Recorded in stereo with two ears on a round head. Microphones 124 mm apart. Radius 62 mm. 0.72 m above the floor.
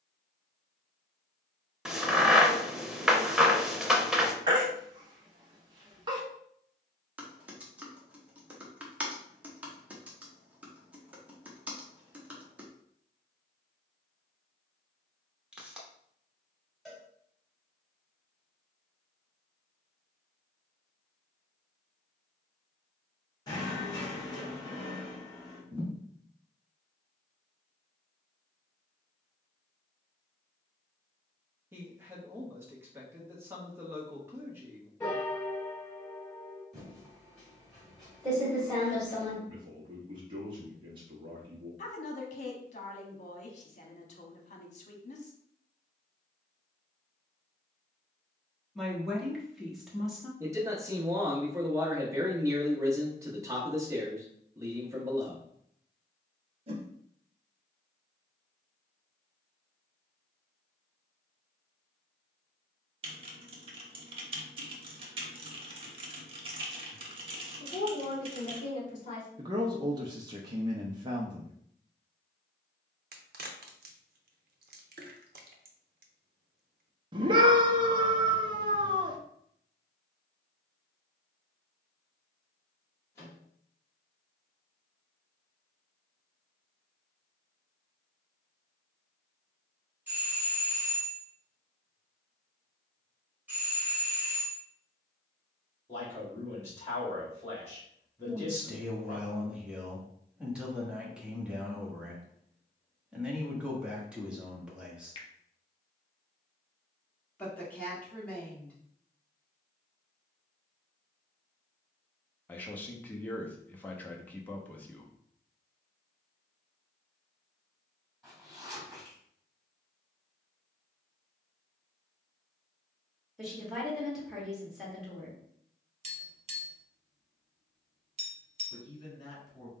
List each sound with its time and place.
1.9 s a crack: 5° right (ahead or behind), 0.5 m
4.5 s a baby crying: 35° right (ahead or behind), 0.7 m
7.2 s typing on a keyboard: 10° right (ahead or behind), 0.7 m
15.5 s a pop: 10° right (ahead or behind), 0.9 m
16.9 s a cowbell: centre (ahead or behind), 2 m
23.5 s knocking: 30° left (ahead or behind), 1.5 m
25.7 s a thud: 15° left (ahead or behind), 1.6 m
31.7 s a man speaking: 20° right (ahead or behind), 0.9 m
35.0 s a piano: 10° left (ahead or behind), 1.8 m
36.7 s typing on a keyboard: centre (ahead or behind), 2 m
39.5 s a man speaking: 40° right (ahead or behind), 0.9 m
41.8 s a woman speaking: 55° left (ahead or behind), 1.1 m
48.8 s a woman speaking: centre (ahead or behind), 1.2 m
50.4 s a man speaking: 25° right (ahead or behind), 0.9 m
56.7 s a whoosh: 45° right (ahead or behind), 0.5 m
63.0 s typing on a keyboard: 45° right (ahead or behind), 0.8 m
67.6 s a woman speaking: 30° left (ahead or behind), 1.3 m
69.4 s a man speaking: 35° right (ahead or behind), 0.5 m
73.1 s a crack: 80° right, 0.8 m
77.1 s a scream: 40° right (ahead or behind), 0.6 m
83.2 s a microwave: 20° left (ahead or behind), 1.7 m
90.1 s a doorbell: 15° right (ahead or behind), 1.3 m
95.9 s a man speaking: 20° left (ahead or behind), 1.9 m
98.3 s a man speaking: 10° right (ahead or behind), 1.1 m
105.2 s a finger snap: 40° left (ahead or behind), 0.8 m
107.4 s a woman speaking: 10° left (ahead or behind), 1.6 m
112.5 s a man speaking: 10° left (ahead or behind), 0.6 m
118.2 s a zipper: 5° right (ahead or behind), 2 m
123.4 s a woman speaking: 5° right (ahead or behind), 1.7 m
126.0 s tapping: 50° right (ahead or behind), 0.8 m
128.7 s a man speaking: 30° left (ahead or behind), 2.5 m